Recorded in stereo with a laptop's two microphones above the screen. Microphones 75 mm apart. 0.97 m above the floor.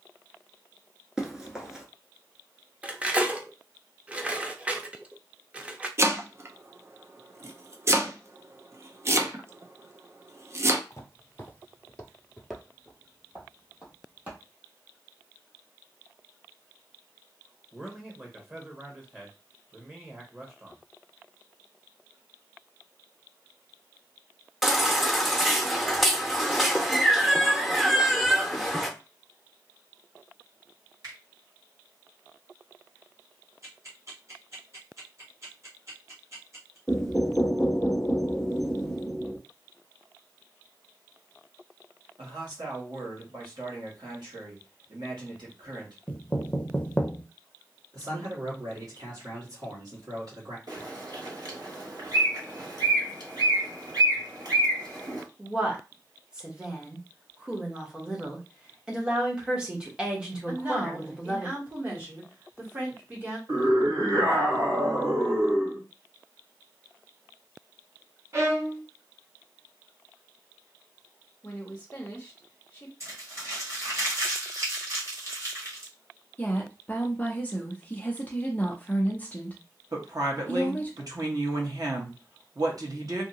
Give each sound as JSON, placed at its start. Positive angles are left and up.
{"t": 1.2, "sound": "running footsteps", "side_deg": -10, "distance_m": 1.0}
{"t": 2.8, "sound": "cutlery clinking", "side_deg": -15, "distance_m": 0.6}
{"t": 6.0, "sound": "chopping", "side_deg": -40, "distance_m": 0.5}
{"t": 10.9, "sound": "footsteps", "side_deg": 35, "distance_m": 1.1}
{"t": 17.7, "sound": "a man speaking", "side_deg": -25, "distance_m": 1.1}
{"t": 24.6, "sound": "a baby crying", "side_deg": 0, "distance_m": 0.7}
{"t": 31.0, "sound": "a finger snap", "side_deg": -65, "distance_m": 1.8}
{"t": 33.6, "sound": "ticking", "side_deg": -40, "distance_m": 1.2}
{"t": 36.9, "sound": "knocking", "side_deg": 5, "distance_m": 0.6}
{"t": 42.2, "sound": "a man speaking", "side_deg": -80, "distance_m": 1.7}
{"t": 46.1, "sound": "knocking", "side_deg": 15, "distance_m": 0.7}
{"t": 47.9, "sound": "a man speaking", "side_deg": -75, "distance_m": 1.7}
{"t": 50.7, "sound": "a bird", "side_deg": -65, "distance_m": 1.3}
{"t": 55.4, "sound": "a woman speaking", "side_deg": -15, "distance_m": 1.0}
{"t": 60.5, "sound": "a woman speaking", "side_deg": -30, "distance_m": 1.5}
{"t": 63.5, "sound": "a scream", "side_deg": -60, "distance_m": 1.5}
{"t": 68.3, "sound": "a violin", "side_deg": -40, "distance_m": 0.9}
{"t": 71.4, "sound": "a woman speaking", "side_deg": 20, "distance_m": 0.8}
{"t": 73.0, "sound": "crumpling", "side_deg": -45, "distance_m": 1.8}
{"t": 76.4, "sound": "a woman speaking", "side_deg": 25, "distance_m": 0.6}
{"t": 79.9, "sound": "a woman speaking", "side_deg": -55, "distance_m": 1.1}